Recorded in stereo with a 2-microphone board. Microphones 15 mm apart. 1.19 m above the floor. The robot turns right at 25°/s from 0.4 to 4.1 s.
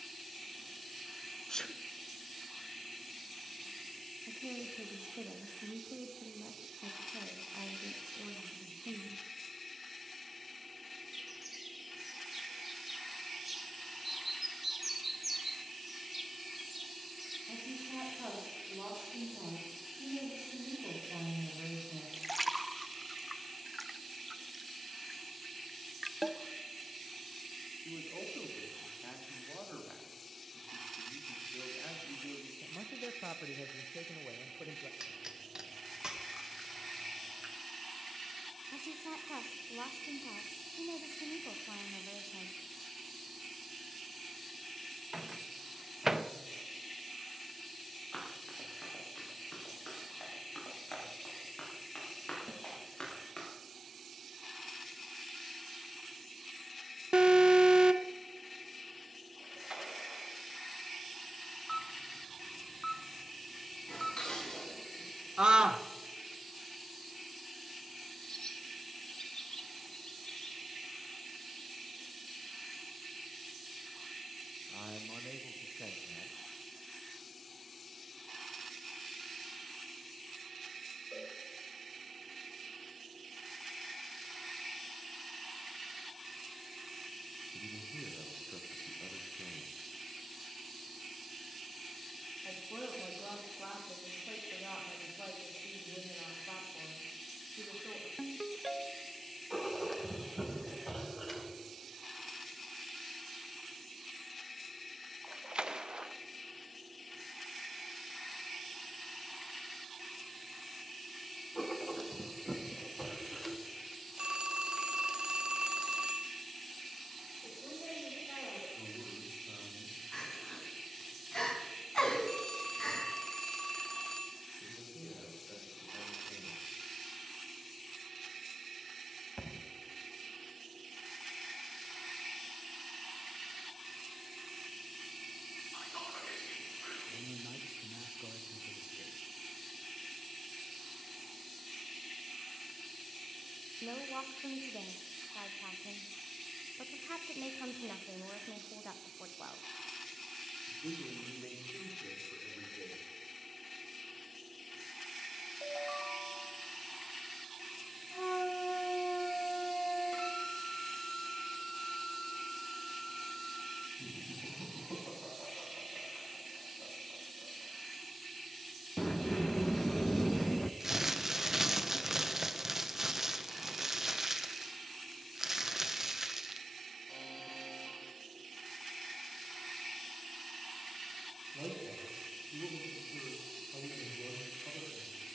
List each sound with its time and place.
1.5 s a sneeze: 45° left (ahead or behind), 0.8 m; by 1.8 s 40° left (ahead or behind), 0.8 m
4.3 s a woman speaking: 80° right, 1.8 m
11.1 s a bird: 10° right (ahead or behind), 1.1 m
17.5 s a woman speaking: 50° right (ahead or behind), 3 m
22.1 s a splash: centre (ahead or behind), 0.6 m
27.9 s a man speaking: 10° left (ahead or behind), 2.5 m
32.6 s a man speaking: 40° right (ahead or behind), 0.6 m
35.0 s a pop: 45° right (ahead or behind), 1.6 m
38.7 s a woman speaking: 5° left (ahead or behind), 0.8 m
45.1 s a microwave: 20° right (ahead or behind), 0.7 m
48.1 s running footsteps: 55° left (ahead or behind), 4.5 m; by 53.5 s 75° left (ahead or behind), 5.5 m
52.5 s a snare drum: 50° right (ahead or behind), 2.0 m
57.1 s an alarm: 65° right (ahead or behind), 0.5 m
59.4 s a splash: 45° right (ahead or behind), 4.5 m
61.7 s a camera shutter: 10° left (ahead or behind), 1.0 m
63.9 s dishes clattering: 75° left (ahead or behind), 6.5 m
65.4 s a scream: 65° right (ahead or behind), 0.9 m
68.2 s a bird: 55° left (ahead or behind), 1.6 m
74.7 s a man speaking: 30° right (ahead or behind), 0.7 m
81.1 s a cowbell: 70° left (ahead or behind), 7 m
87.5 s a man speaking: 55° right (ahead or behind), 1.0 m
92.5 s a woman speaking: 35° left (ahead or behind), 2.0 m
98.2 s a ringtone: centre (ahead or behind), 0.5 m
99.5 s writing: 15° left (ahead or behind), 3.5 m
105.2 s a splash: 70° right (ahead or behind), 0.6 m
111.5 s writing: 5° left (ahead or behind), 1.7 m
114.2 s a phone ringing: 55° right (ahead or behind), 0.6 m
117.4 s a woman speaking: 25° left (ahead or behind), 8 m
118.8 s a man speaking: 20° right (ahead or behind), 3 m
120.1 s crying: 45° left (ahead or behind), 3 m
122.2 s a phone ringing: 30° left (ahead or behind), 0.9 m
124.6 s a man speaking: 85° left, 8 m
129.4 s a thud: 50° left (ahead or behind), 1.5 m
135.7 s whispering: 75° left (ahead or behind), 3 m
137.1 s a man speaking: 55° right (ahead or behind), 1.1 m
143.8 s a woman speaking: centre (ahead or behind), 0.9 m
150.7 s a man speaking: 55° left (ahead or behind), 2.5 m
155.6 s a ringtone: 45° right (ahead or behind), 3 m
158.1 s a flute: 50° left (ahead or behind), 1.4 m
160.1 s a violin: 50° left (ahead or behind), 1.1 m
164.0 s laughter: 70° left (ahead or behind), 7.5 m
169.0 s a sliding door: 45° left (ahead or behind), 0.6 m
170.8 s crumpling: 25° right (ahead or behind), 1.1 m
177.1 s a buzzer: 25° left (ahead or behind), 3 m
181.5 s a man speaking: 35° right (ahead or behind), 2.5 m